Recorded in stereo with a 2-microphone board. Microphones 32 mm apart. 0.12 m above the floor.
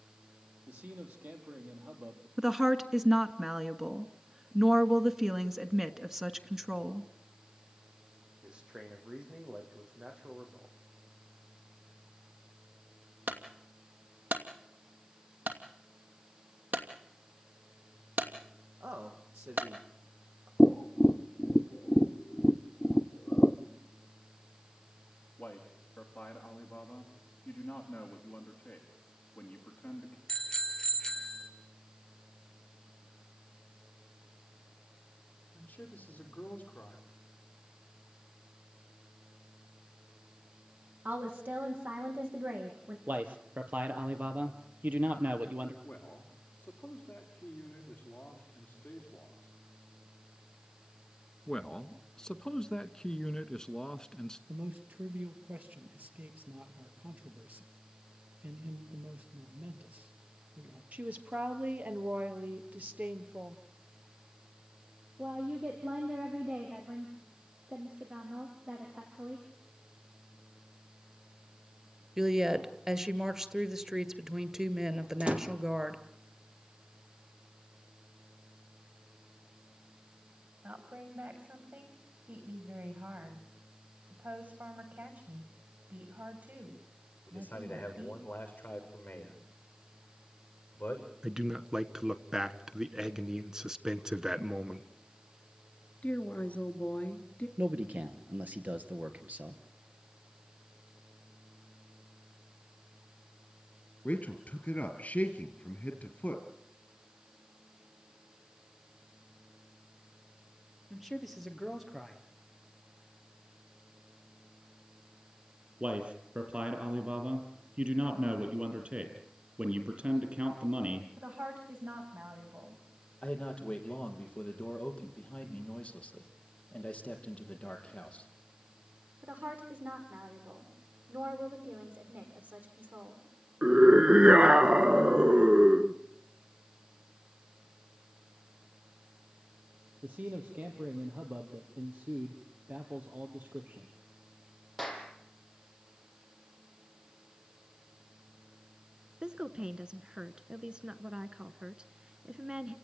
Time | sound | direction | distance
0.7 | a man speaking | 65° right (ahead or behind) | 4 m
2.4 | a woman speaking | 15° right (ahead or behind) | 1.3 m
8.4 | a man speaking | 30° right (ahead or behind) | 5.5 m
13.3 | a clunk | 65° right (ahead or behind) | 2.5 m
18.8 | a man speaking | 75° right (ahead or behind) | 4 m
20.6 | tapping | 50° left (ahead or behind) | 1.0 m
25.4 | a man speaking | 40° left (ahead or behind) | 8.5 m
30.3 | a bicycle bell | 15° left (ahead or behind) | 2.5 m
35.5 | a man speaking | 55° left (ahead or behind) | 5.5 m
41.0 | a woman speaking | 75° right (ahead or behind) | 5 m
43.1 | a man speaking | 60° right (ahead or behind) | 3 m
45.8 | a man speaking | 45° left (ahead or behind) | 8.5 m
51.5 | a man speaking | 20° left (ahead or behind) | 1.1 m
54.5 | a man speaking | 60° right (ahead or behind) | 3 m
60.9 | a woman speaking | 55° right (ahead or behind) | 2.5 m
65.2 | a woman speaking | 35° right (ahead or behind) | 4 m
72.2 | a woman speaking | 15° right (ahead or behind) | 1.7 m
75.2 | a door slam | 40° right (ahead or behind) | 2.5 m
80.6 | a woman speaking | 60° right (ahead or behind) | 7.5 m
87.3 | a man speaking | 55° left (ahead or behind) | 7.5 m
91.2 | a man speaking | 20° right (ahead or behind) | 1.2 m
96.0 | a woman speaking | 45° left (ahead or behind) | 1.8 m
97.6 | a man speaking | 55° right (ahead or behind) | 2.5 m
104.0 | a man speaking | 50° left (ahead or behind) | 1.8 m
110.9 | a man speaking | 5° right (ahead or behind) | 3 m
115.8 | a man speaking | 40° right (ahead or behind) | 4 m
121.2 | a woman speaking | 85° right | 10 m
123.2 | a man speaking | 30° left (ahead or behind) | 4.5 m
129.2 | a woman speaking | 65° right (ahead or behind) | 7 m
133.6 | a scream | 35° right (ahead or behind) | 1.3 m
140.0 | a man speaking | 55° right (ahead or behind) | 2.5 m
144.8 | a clap | centre (ahead or behind) | 4 m
149.2 | a woman speaking | 30° right (ahead or behind) | 1.2 m